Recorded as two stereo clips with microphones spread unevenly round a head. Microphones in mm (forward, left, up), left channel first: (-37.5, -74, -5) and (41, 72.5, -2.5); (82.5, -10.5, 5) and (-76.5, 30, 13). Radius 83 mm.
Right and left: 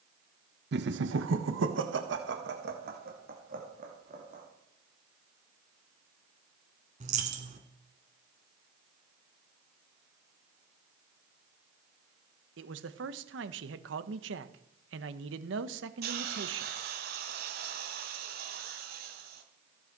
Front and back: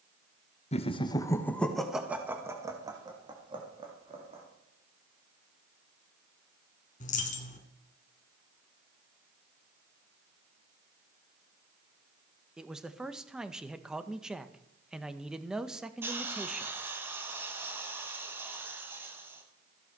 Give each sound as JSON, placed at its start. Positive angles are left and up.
{"t": 0.7, "sound": "laughter", "azimuth_deg": 35, "distance_m": 1.3}
{"t": 7.0, "sound": "a dropped coin", "azimuth_deg": 25, "distance_m": 1.9}
{"t": 12.6, "sound": "a man speaking", "azimuth_deg": 80, "distance_m": 1.1}
{"t": 16.0, "sound": "a hiss", "azimuth_deg": 90, "distance_m": 2.0}